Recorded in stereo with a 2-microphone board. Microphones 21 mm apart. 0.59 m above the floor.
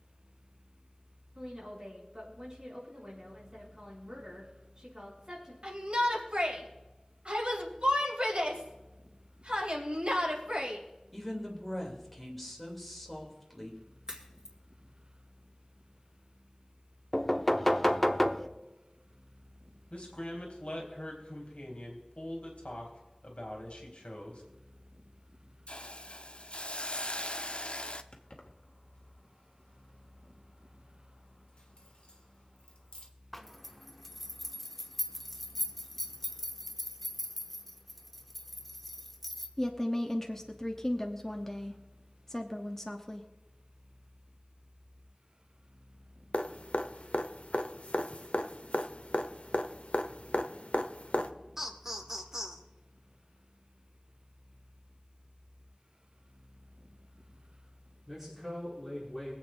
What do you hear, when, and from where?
1.4 s a woman speaking: 35° right (ahead or behind), 6 m
5.6 s a shout: 60° right (ahead or behind), 3 m
11.1 s a woman speaking: centre (ahead or behind), 2.5 m
14.1 s a crack: 35° right (ahead or behind), 3 m
17.1 s knocking: 10° left (ahead or behind), 0.7 m
19.9 s a man speaking: 60° left (ahead or behind), 3 m
25.7 s a hiss: 55° left (ahead or behind), 0.6 m
28.1 s keys jangling: 55° left (ahead or behind), 1.4 m
33.3 s a zipper: centre (ahead or behind), 1.0 m
39.6 s a woman speaking: 10° left (ahead or behind), 0.9 m
46.3 s dripping: 80° left, 0.7 m
51.6 s laughter: 25° right (ahead or behind), 1.8 m
58.1 s a man speaking: 15° right (ahead or behind), 6.5 m